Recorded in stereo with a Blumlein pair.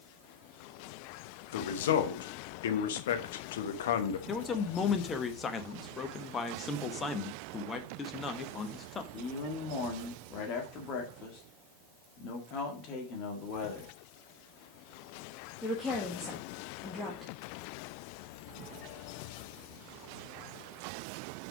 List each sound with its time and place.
1.5 s a man speaking: 60° left, 1.0 m
4.3 s a man speaking: 20° left, 1.1 m
9.1 s a man speaking: 35° left, 1.8 m
15.6 s a woman speaking: 5° left, 1.5 m